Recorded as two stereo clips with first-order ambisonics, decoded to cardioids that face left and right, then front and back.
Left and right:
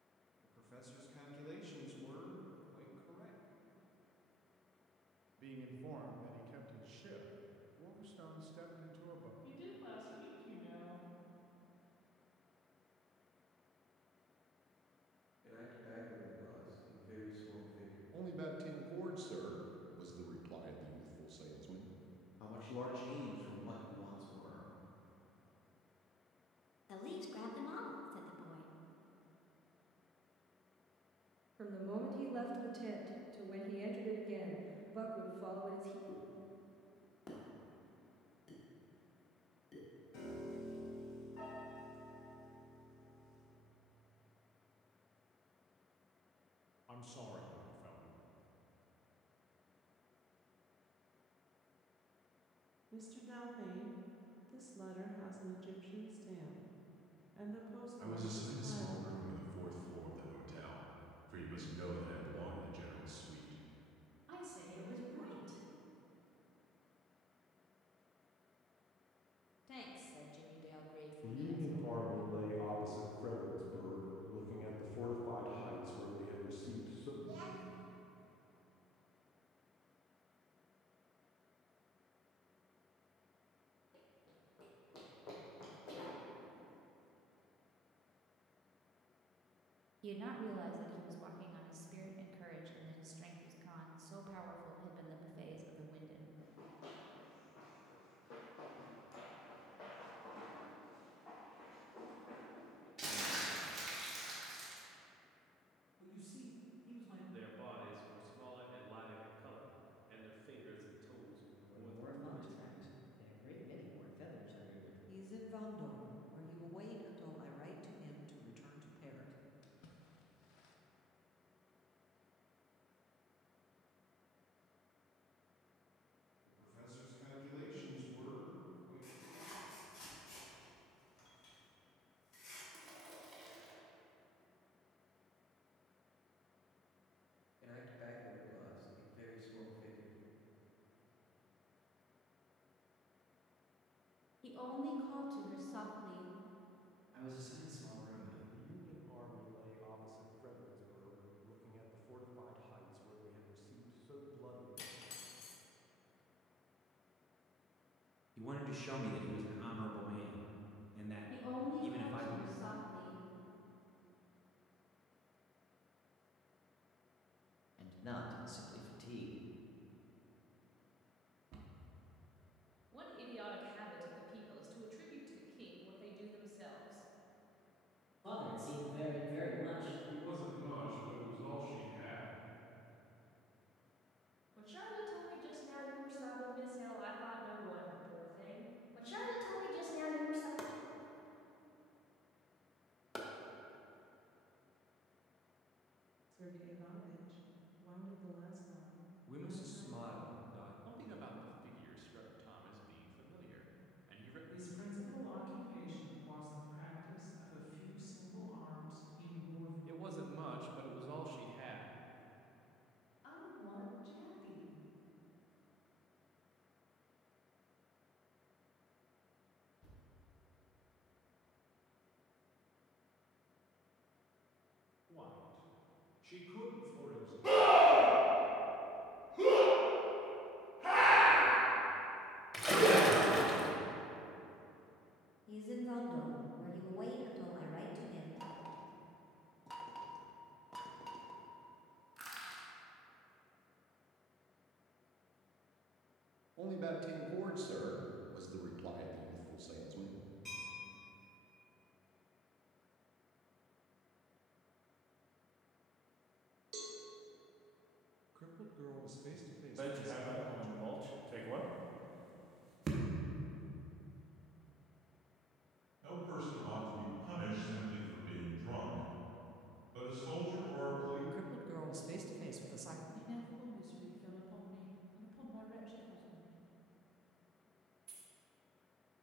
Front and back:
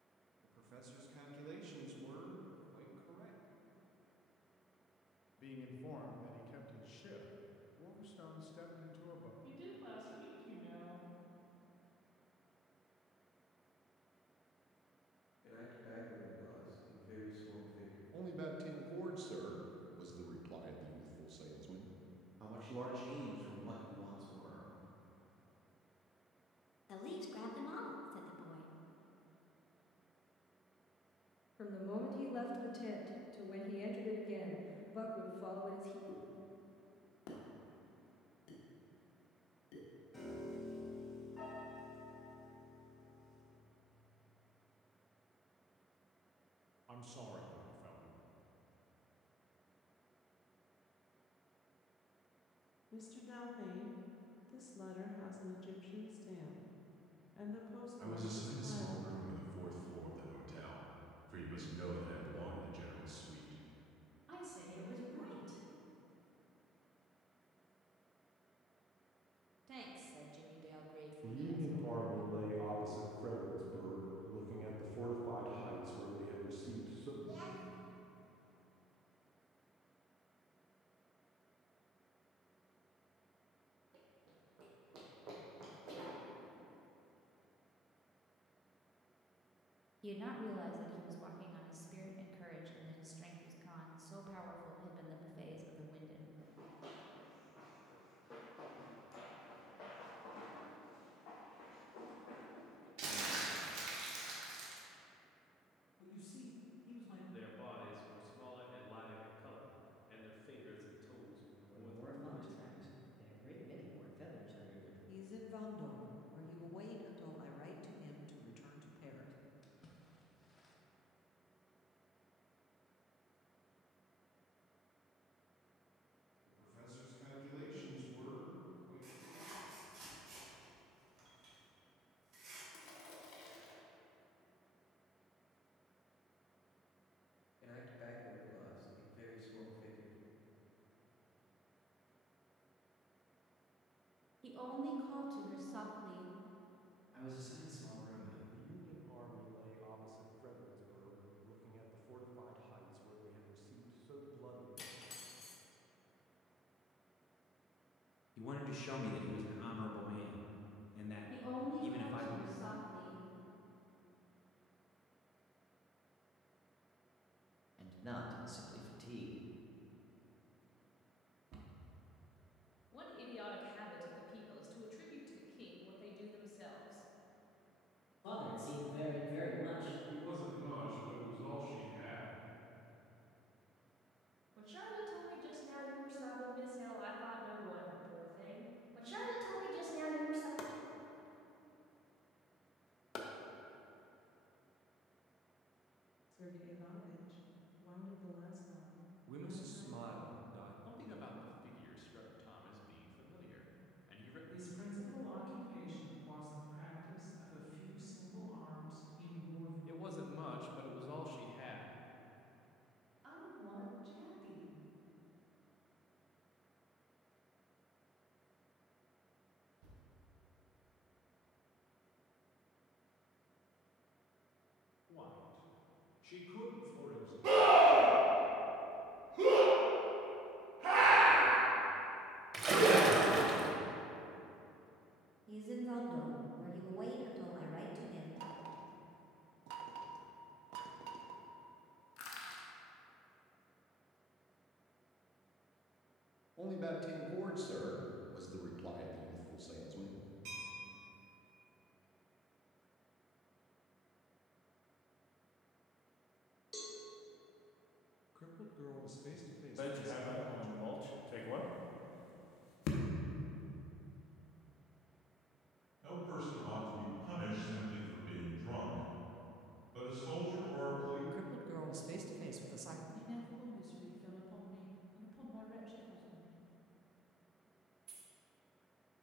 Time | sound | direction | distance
0.4 | a man speaking | 170° left | 0.8 m
5.4 | a man speaking | 50° right | 0.6 m
9.4 | a woman speaking | 135° left | 1.9 m
15.4 | a man speaking | 30° left | 1.2 m
18.1 | a man speaking | 135° right | 0.6 m
22.4 | a man speaking | 115° left | 0.6 m
26.9 | a woman speaking | 50° left | 0.7 m
31.6 | a woman speaking | 35° right | 0.7 m
36.1 | a pop | 20° left | 1.1 m
40.1 | a piano | 80° left | 1.2 m
46.9 | a man speaking | 140° left | 0.7 m
52.9 | a woman speaking | 20° right | 0.5 m
58.0 | a man speaking | 130° right | 1.2 m
64.3 | a woman speaking | 125° right | 1.4 m
69.7 | a woman speaking | 135° left | 0.8 m
71.2 | a man speaking | 125° left | 0.7 m
77.2 | a child speaking | 110° right | 0.6 m
83.9 | running footsteps | 165° left | 1.6 m
90.0 | a woman speaking | 100° right | 0.7 m
96.4 | running footsteps | 110° left | 2 m
103.0 | crumpling | 170° right | 1.4 m
106.0 | a man speaking | 25° left | 1.3 m
107.3 | a man speaking | 65° right | 0.7 m
111.6 | a man speaking | 90° left | 0.9 m
115.1 | a woman speaking | 35° left | 0.8 m
119.6 | a splash | 75° left | 0.6 m
126.5 | a man speaking | 120° left | 1.9 m
129.0 | tearing paper | 130° left | 1.7 m
132.7 | crushing | 15° right | 1.4 m
137.6 | a man speaking | 50° left | 1.2 m
144.4 | a woman speaking | 135° left | 0.8 m
147.1 | a man speaking | 110° right | 1.1 m
148.5 | a man speaking | 175° right | 0.7 m
154.8 | cutlery clinking | 65° left | 0.6 m
158.4 | a man speaking | straight ahead | 0.6 m
161.3 | a woman speaking | 60° left | 0.9 m
167.8 | a man speaking | 95° left | 0.8 m
171.5 | a cupboard door | 130° right | 0.8 m
172.9 | a woman speaking | 20° right | 0.9 m
178.2 | a man speaking | 10° left | 2.0 m
180.1 | a man speaking | 130° left | 2.0 m
184.6 | a woman speaking | 175° left | 1.0 m
188.9 | a woman speaking | 120° left | 1.8 m
190.6 | chopping | 20° left | 0.6 m
196.3 | a woman speaking | 40° right | 1.1 m
199.3 | a man speaking | 170° left | 0.8 m
200.8 | a man speaking | 55° right | 0.8 m
204.5 | a woman speaking | 90° left | 2 m
209.9 | a man speaking | 50° right | 0.7 m
213.2 | a woman speaking | 115° left | 1.7 m
219.8 | a thud | 170° left | 2 m
225.1 | a man speaking | 10° left | 1.4 m
227.4 | a scream | 170° left | 1.4 m
232.5 | a splash | 165° left | 0.6 m
235.5 | a woman speaking | 120° left | 0.8 m
238.4 | knocking | straight behind | 0.5 m
242.2 | crushing | 5° right | 0.9 m
246.6 | a man speaking | 100° right | 0.8 m
250.4 | a bell | 175° left | 2.0 m
256.7 | a cowbell | 85° right | 1.1 m
258.4 | a woman speaking | 55° right | 0.5 m
259.8 | hammering | 20° right | 0.7 m
266.0 | a man speaking | 120° right | 1.6 m
271.3 | a woman speaking | 150° right | 0.6 m
273.1 | a woman speaking | 75° left | 0.9 m
278.1 | keys jangling | 140° right | 1.0 m